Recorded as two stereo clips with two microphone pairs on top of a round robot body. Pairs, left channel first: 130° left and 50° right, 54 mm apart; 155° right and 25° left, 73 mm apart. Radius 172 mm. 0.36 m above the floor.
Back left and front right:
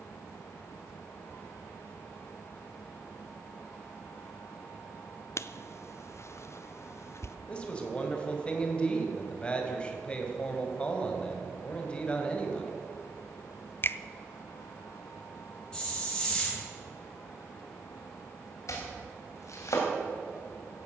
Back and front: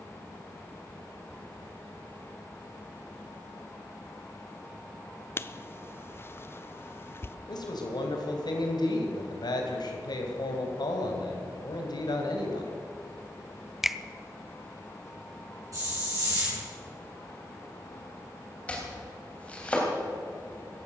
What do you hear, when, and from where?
5.4 s writing: 150° left, 0.6 m
7.5 s a man speaking: 160° right, 3 m
13.8 s a finger snap: 100° left, 0.7 m
15.7 s a hiss: 60° left, 6.5 m
18.7 s chopping: 130° left, 3.5 m